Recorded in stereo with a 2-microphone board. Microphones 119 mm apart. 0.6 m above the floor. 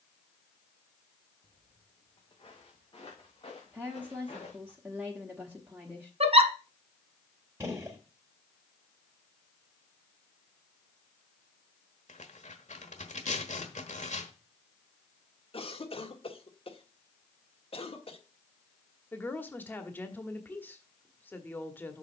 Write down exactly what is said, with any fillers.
Pare and slice apples and lay them in a buttered pie dish. The girls must have a gentleman apiece, said the old gentleman.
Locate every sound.
1.4 s footsteps: 35° left (ahead or behind), 1.9 m; by 4.7 s 50° left (ahead or behind), 4 m
3.7 s a woman speaking: 15° right (ahead or behind), 1.2 m
6.2 s a giggle: 60° right (ahead or behind), 0.8 m
7.6 s a gunshot: 25° right (ahead or behind), 1.8 m
12.1 s tearing paper: 80° left, 1.2 m
15.5 s a cough: 50° left (ahead or behind), 1.4 m
19.1 s a woman speaking: 15° left (ahead or behind), 1.1 m